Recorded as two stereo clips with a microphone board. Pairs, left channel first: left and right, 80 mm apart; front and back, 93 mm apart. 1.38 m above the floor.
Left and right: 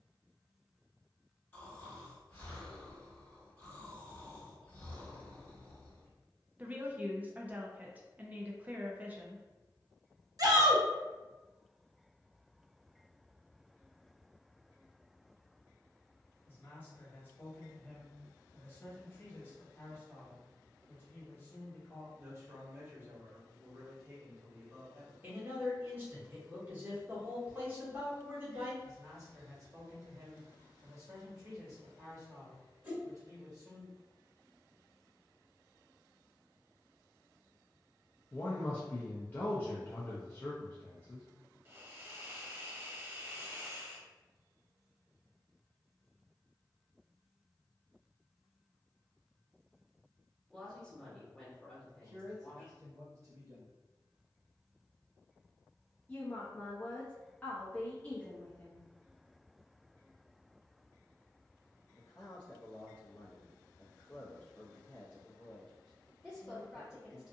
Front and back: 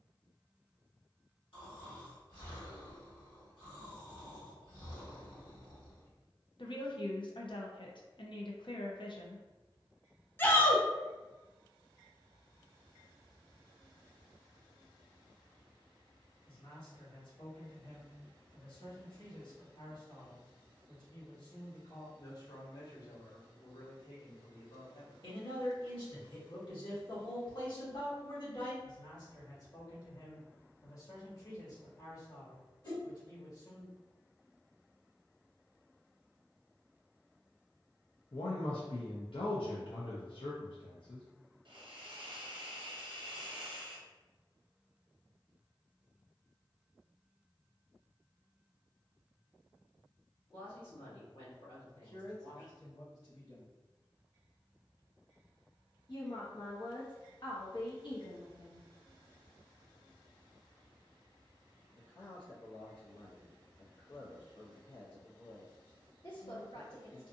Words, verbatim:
The real hues are delicate and need a clearer vision. No! His master had spoken to him of a certain treatise of Aristotle, which he would soon recall. No strong measures, however, were really taken till the above epoch. In another instant it looked as if the whole place about were the dike. His master had spoken to him of a certain treatise of Aristotle, which he would soon. One must be indulgent under the circumstances. Blottie's money went for other things. Curates asked him what was to be done. You mark my words, I'll be even with him. The clouds that belong to London have closed over the heads of the royals. This photograph against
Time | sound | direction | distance
1.5 | snoring | 20° left | 1.6 m
6.6 | a woman speaking | 20° right | 0.5 m
10.4 | a shout | 65° right | 0.8 m
16.4 | a man speaking | 25° left | 1.4 m
22.2 | a man speaking | 40° right | 1.4 m
25.2 | a man speaking | 25° right | 1.4 m
28.8 | a man speaking | 45° right | 1.7 m
32.8 | a whoosh | 30° right | 1.7 m
38.3 | a man speaking | 25° left | 0.6 m
41.6 | a hiss | 150° right | 0.6 m
50.5 | a woman speaking | 10° left | 1.6 m
51.9 | a man speaking | 45° right | 1.1 m
56.1 | a woman speaking | 20° left | 0.6 m
61.9 | a man speaking | 20° left | 0.6 m
66.2 | a woman speaking | 5° left | 1.3 m